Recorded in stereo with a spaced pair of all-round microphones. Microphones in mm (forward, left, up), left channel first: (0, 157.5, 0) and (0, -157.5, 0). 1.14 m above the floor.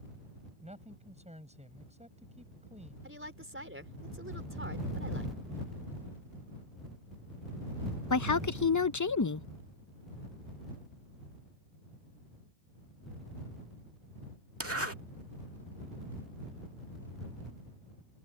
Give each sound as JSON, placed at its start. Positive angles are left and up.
{"t": 0.6, "sound": "a man speaking", "side_deg": -20}
{"t": 3.0, "sound": "a woman speaking", "side_deg": -40}
{"t": 8.1, "sound": "a woman speaking", "side_deg": 65}
{"t": 14.6, "sound": "a zipper", "side_deg": -45}